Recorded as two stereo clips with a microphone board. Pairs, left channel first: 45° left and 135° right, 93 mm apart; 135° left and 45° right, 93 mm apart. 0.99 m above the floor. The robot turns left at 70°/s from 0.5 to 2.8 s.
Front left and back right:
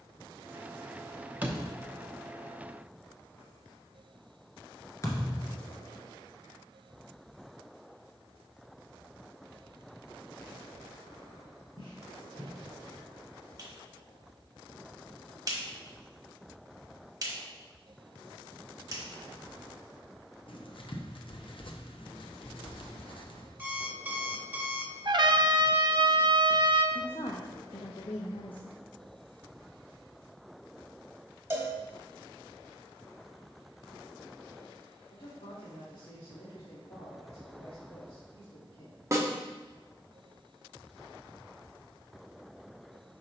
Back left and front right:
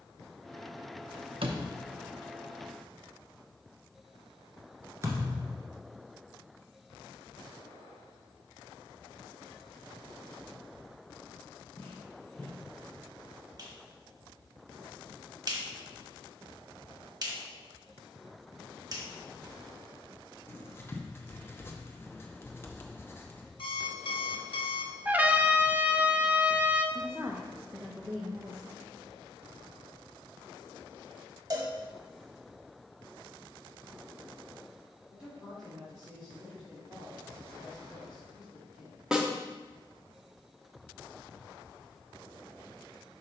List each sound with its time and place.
1.4 s a door slam: 60° right, 0.7 m; by 1.6 s 80° right, 0.7 m
5.0 s a thud: straight ahead, 1.4 m
11.8 s footsteps: 75° left, 3 m
13.6 s a clap: 85° right, 1.2 m
20.5 s writing: 70° left, 0.8 m
23.6 s an alarm clock: 155° left, 0.9 m
25.1 s a trumpet: 115° right, 0.5 m
26.9 s a woman speaking: 25° left, 0.7 m
31.5 s a cowbell: 75° right, 1.3 m
35.1 s a man speaking: 30° left, 2.5 m
39.1 s a snare drum: 125° right, 0.9 m